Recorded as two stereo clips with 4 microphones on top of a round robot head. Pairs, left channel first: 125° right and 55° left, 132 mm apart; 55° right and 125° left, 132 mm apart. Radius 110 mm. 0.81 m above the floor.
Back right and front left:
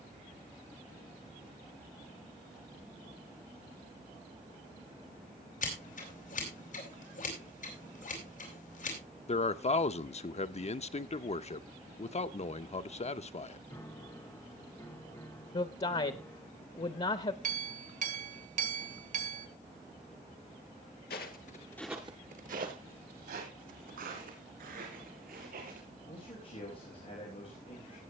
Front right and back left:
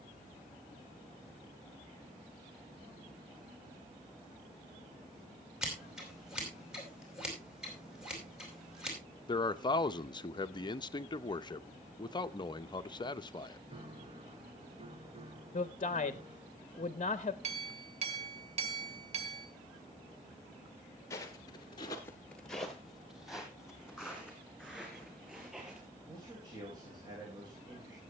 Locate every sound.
5.6 s scissors: 150° right, 5 m
9.3 s a man speaking: 105° right, 0.7 m
13.7 s a piano: 170° left, 1.8 m
15.5 s a man speaking: 90° right, 0.8 m
17.4 s a clink: 85° left, 1.9 m
21.1 s footsteps: 125° right, 1.3 m; by 25.9 s 45° left, 6 m
26.1 s a man speaking: 175° right, 4.5 m